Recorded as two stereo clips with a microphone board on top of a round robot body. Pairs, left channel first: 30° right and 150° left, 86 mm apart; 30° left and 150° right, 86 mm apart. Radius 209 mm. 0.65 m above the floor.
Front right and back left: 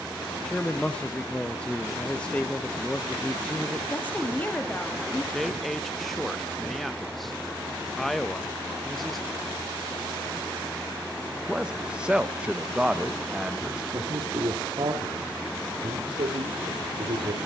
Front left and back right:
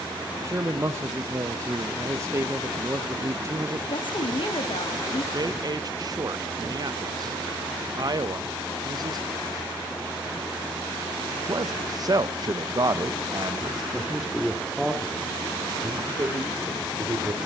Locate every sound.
0.4 s a man speaking: 105° right, 1.5 m
3.9 s a woman speaking: 40° left, 2 m
5.3 s a woman speaking: 120° right, 0.7 m
11.5 s a man speaking: 135° right, 0.9 m
13.9 s a man speaking: 120° left, 2.5 m
15.8 s a man speaking: 155° left, 3.5 m